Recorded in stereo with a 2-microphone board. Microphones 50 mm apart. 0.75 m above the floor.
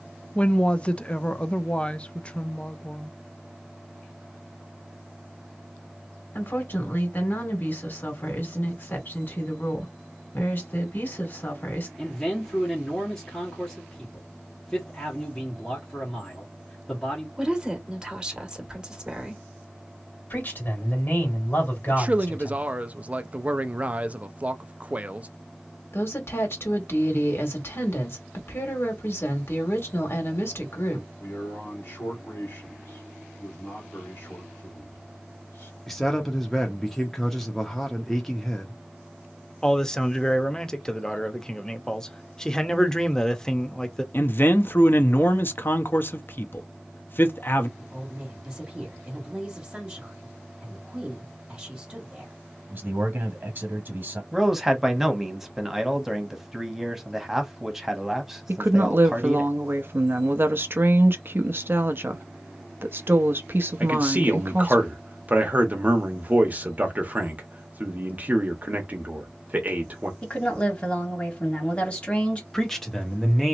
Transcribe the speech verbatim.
When was it ever otherwise? Returned Magua. Unfortunately, the non-abusive sufferer is an exception to the rule, whereas the abusive sufferer is... And then through an enormous concourse of people, Fifth Avenue being blocked for a mile, the body... What is it, Natasha? Said Princess Mary. Preach to them in the name and love of God. The trilling of his R's was like the whirring rise of a flock of quails. Those attached to a deity as attendants appear to represent the original animistic group. We are on short rations, with not very short food. He sat up in his bed and became conscious of a hot and aching head. All this sounded very romantic to the daughter of the King of Naples. She had never dreamed that a thing like this... And then, through an enormous concourse of people, Fifth Avenue... The old man disappeared in a blaze of sunshine, and the Queen, as she stood there... Was the organ of Exeter to be... Su Rose had by no means been idle during the three years and a half which had elapsed. He could not live for long away from them without a strange, acute nostalgia that stole his peace of mind. I could see only Carter, but I heard the murmuring voice of Doctor Frank through the interior connecting door. The eight. He could not live for long away from them without a strange... Preach to them in the name...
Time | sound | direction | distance
0.3 | a woman speaking | 25° left (ahead or behind) | 0.5 m
6.3 | a woman speaking | 40° left (ahead or behind) | 2 m
12.0 | a man speaking | 10° left (ahead or behind) | 1.6 m
17.4 | a woman speaking | 15° right (ahead or behind) | 1.7 m
20.3 | a man speaking | 45° left (ahead or behind) | 2 m
21.9 | a man speaking | 30° right (ahead or behind) | 0.5 m
25.9 | a woman speaking | 55° left (ahead or behind) | 1.8 m
31.2 | a man speaking | 45° left (ahead or behind) | 1.8 m
35.9 | a man speaking | 5° left (ahead or behind) | 0.9 m
39.6 | a man speaking | 10° left (ahead or behind) | 0.8 m
44.1 | a man speaking | 45° left (ahead or behind) | 0.7 m
47.8 | a woman speaking | 25° right (ahead or behind) | 1.7 m
52.7 | a man speaking | 45° right (ahead or behind) | 1.5 m
54.3 | a man speaking | 5° right (ahead or behind) | 1.1 m
58.5 | a woman speaking | 50° right (ahead or behind) | 0.7 m
63.8 | a man speaking | 35° right (ahead or behind) | 1.2 m
70.2 | a woman speaking | 20° left (ahead or behind) | 1.9 m
72.5 | a man speaking | 10° left (ahead or behind) | 1.3 m